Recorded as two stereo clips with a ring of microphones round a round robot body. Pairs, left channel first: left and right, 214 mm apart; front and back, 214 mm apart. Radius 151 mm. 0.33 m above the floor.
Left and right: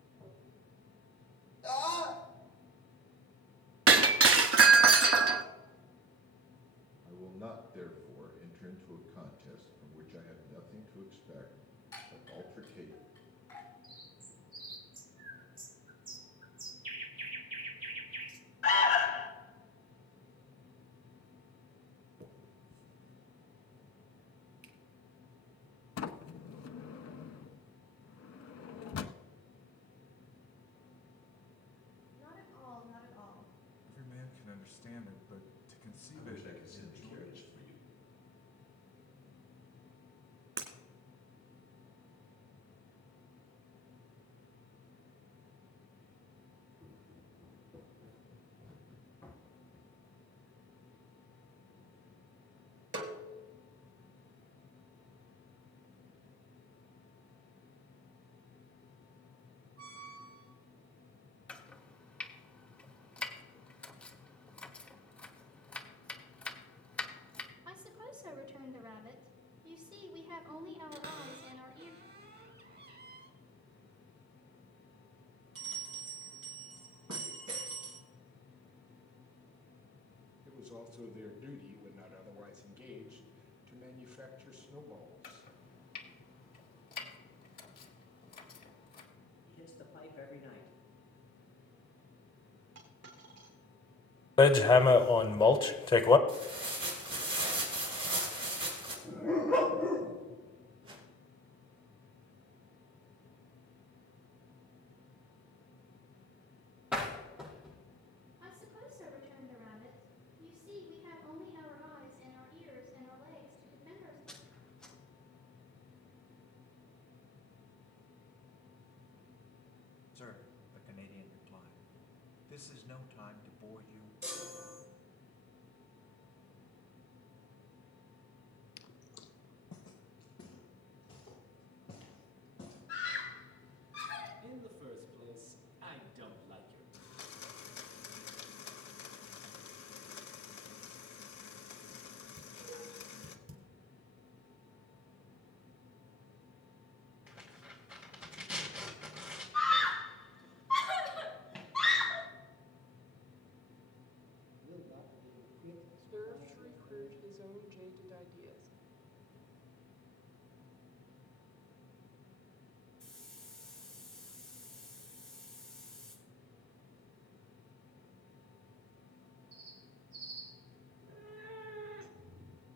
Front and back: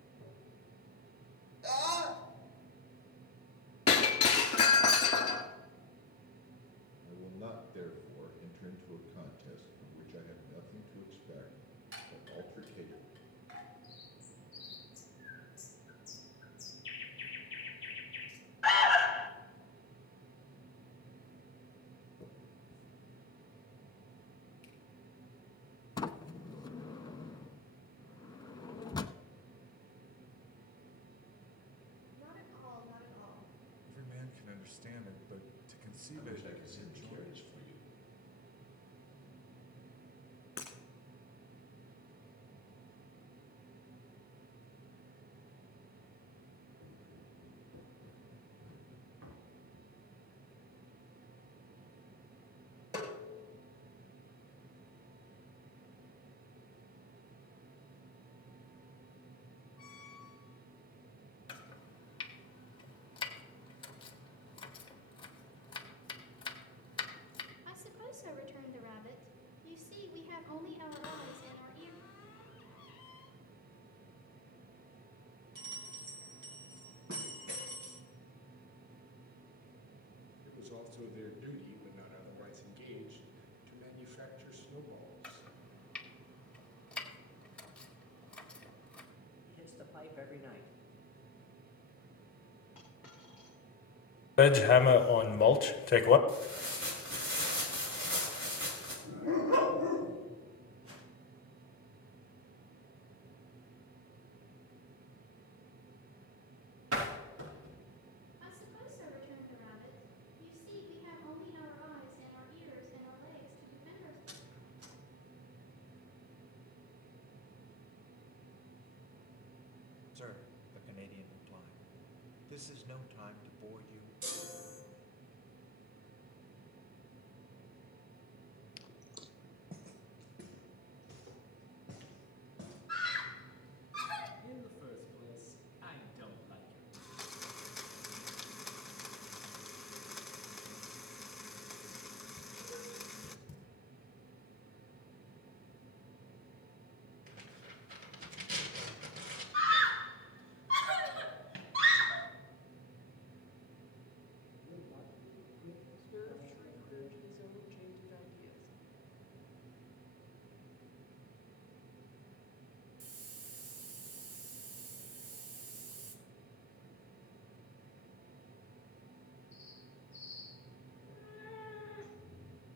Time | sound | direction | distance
0.2 | tapping | 175° left | 5 m
1.6 | a scream | 155° left | 1.5 m
3.9 | breaking glass | 70° right | 0.9 m
7.0 | a man speaking | 165° right | 1.2 m
11.9 | a chime | 165° left | 4.5 m
13.8 | a bird | 65° right | 1.7 m
18.6 | an alarm | 90° left | 2.5 m
22.2 | a finger snap | 55° right | 1.9 m
26.0 | a sliding door | 75° left | 0.7 m
32.2 | a woman speaking | 160° left | 1.4 m
33.9 | a man speaking | 145° left | 1.2 m
36.1 | a man speaking | 115° left | 6 m
40.6 | breaking glass | 65° right | 2 m
46.8 | footsteps | 165° right | 6 m
52.9 | a snare drum | 105° right | 1.7 m
59.8 | a squeak | 90° right | 2 m
61.5 | chopping | 15° left | 1.2 m
67.7 | a woman speaking | 150° right | 1.3 m
70.9 | a cupboard door | 45° right | 1.1 m
75.5 | a bell | 125° right | 1.8 m
80.5 | a man speaking | 165° right | 2 m
85.2 | chopping | 80° left | 1.8 m
89.5 | a man speaking | 100° left | 2 m
92.8 | a dropped coin | 95° right | 3.5 m
94.4 | hammering | 30° left | 1.1 m
96.3 | tearing paper | 135° right | 4.5 m
99.0 | a dog barking | 175° left | 5.5 m
100.8 | a whoosh | 135° right | 3 m
106.9 | a door slam | 175° right | 5.5 m
108.4 | a woman speaking | 165° right | 2 m
114.3 | a squeak | straight behind | 5.5 m
120.2 | a man speaking | 140° left | 1.2 m
124.2 | a chime | 170° right | 4 m
128.8 | footsteps | 45° left | 0.5 m
132.9 | a scream | 90° left | 5 m
134.4 | a man speaking | 115° right | 2.5 m
136.9 | a blender | 90° left | 1.1 m
142.4 | dishes clattering | 80° right | 2 m
147.3 | tearing paper | 170° right | 1.9 m
149.5 | a scream | straight behind | 2.0 m
154.6 | a man speaking | 110° right | 3 m
156.1 | a woman speaking | 30° right | 1.3 m
163.0 | a hiss | 175° left | 1.5 m
169.5 | a bird | 100° right | 5 m
170.9 | a cat meowing | 85° right | 2 m